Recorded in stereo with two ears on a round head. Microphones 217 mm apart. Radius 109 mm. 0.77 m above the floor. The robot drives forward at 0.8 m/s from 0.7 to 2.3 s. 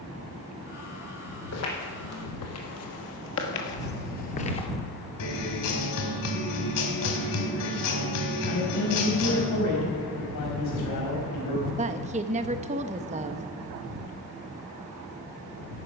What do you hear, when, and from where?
1.5 s footsteps: 65° left (ahead or behind), 2 m; by 4.7 s 20° left (ahead or behind), 0.9 m
5.2 s a guitar: 65° left (ahead or behind), 2 m
8.5 s a man speaking: 80° left, 5 m
11.7 s a woman speaking: 30° right (ahead or behind), 0.5 m